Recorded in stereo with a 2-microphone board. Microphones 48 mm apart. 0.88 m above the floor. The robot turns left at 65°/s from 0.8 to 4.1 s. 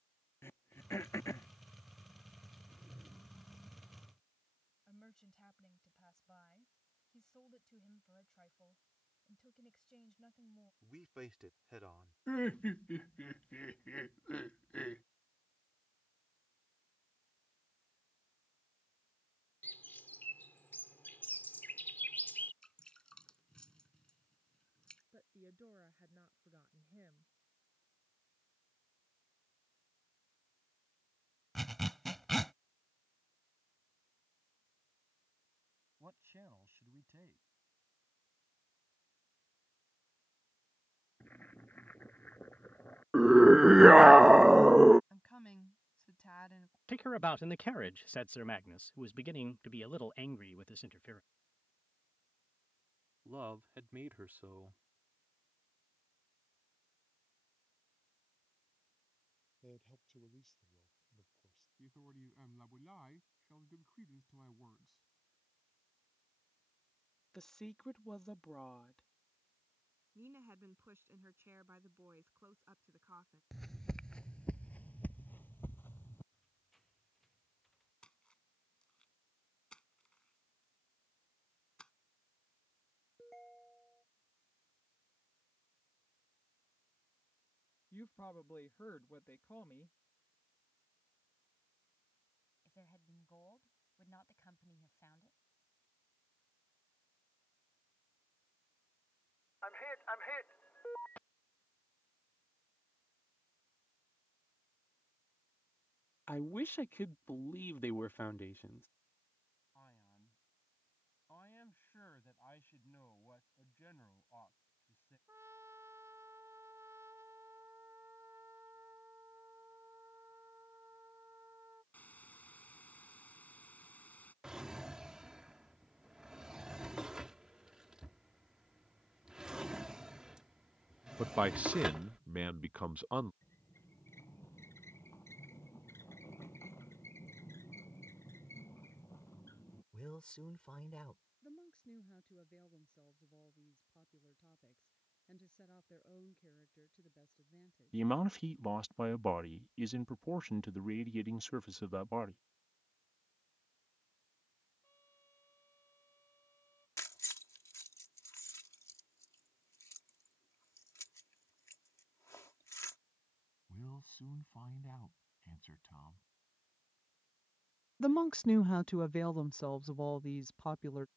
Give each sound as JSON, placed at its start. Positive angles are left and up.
{"t": 0.4, "sound": "throat clearing", "side_deg": 55}
{"t": 2.7, "sound": "a whoosh", "azimuth_deg": -35}
{"t": 4.9, "sound": "a woman speaking", "side_deg": 15}
{"t": 10.8, "sound": "a man speaking", "side_deg": -15}
{"t": 12.3, "sound": "laughter", "side_deg": 25}
{"t": 19.6, "sound": "a bird", "side_deg": 45}
{"t": 22.6, "sound": "dripping", "side_deg": 15}
{"t": 25.1, "sound": "a woman speaking", "side_deg": -55}
{"t": 31.6, "sound": "a zipper", "side_deg": 5}
{"t": 36.0, "sound": "a man speaking", "side_deg": -55}
{"t": 41.2, "sound": "boiling", "side_deg": 35}
{"t": 43.1, "sound": "a scream", "side_deg": -10}
{"t": 45.1, "sound": "a woman speaking", "side_deg": 20}
{"t": 46.9, "sound": "a man speaking", "side_deg": 30}
{"t": 53.2, "sound": "a man speaking", "side_deg": -40}
{"t": 59.6, "sound": "a man speaking", "side_deg": 5}
{"t": 61.8, "sound": "a man speaking", "side_deg": 0}
{"t": 67.3, "sound": "a woman speaking", "side_deg": 10}
{"t": 70.2, "sound": "a woman speaking", "side_deg": -55}
{"t": 73.5, "sound": "footsteps", "side_deg": 0}
{"t": 76.3, "sound": "a squeak", "side_deg": 5}
{"t": 78.0, "sound": "a splash", "side_deg": 20}
{"t": 83.2, "sound": "a ringtone", "side_deg": 10}
{"t": 87.9, "sound": "a woman speaking", "side_deg": 50}
{"t": 92.7, "sound": "a woman speaking", "side_deg": 70}
{"t": 99.6, "sound": "a man speaking", "side_deg": 35}
{"t": 106.3, "sound": "a man speaking", "side_deg": 50}
{"t": 109.8, "sound": "a man speaking", "side_deg": 50}
{"t": 115.3, "sound": "a trumpet", "side_deg": -65}
{"t": 121.9, "sound": "a hiss", "side_deg": 35}
{"t": 124.4, "sound": "a drawer", "side_deg": -15}
{"t": 131.2, "sound": "a man speaking", "side_deg": -30}
{"t": 133.4, "sound": "a squeak", "side_deg": 65}
{"t": 139.9, "sound": "a man speaking", "side_deg": 20}
{"t": 141.4, "sound": "a woman speaking", "side_deg": 20}
{"t": 147.9, "sound": "a man speaking", "side_deg": -5}
{"t": 154.8, "sound": "a trumpet", "side_deg": 55}
{"t": 157.0, "sound": "keys jangling", "side_deg": 80}
{"t": 163.7, "sound": "a man speaking", "side_deg": 35}
{"t": 168.0, "sound": "a woman speaking", "side_deg": 20}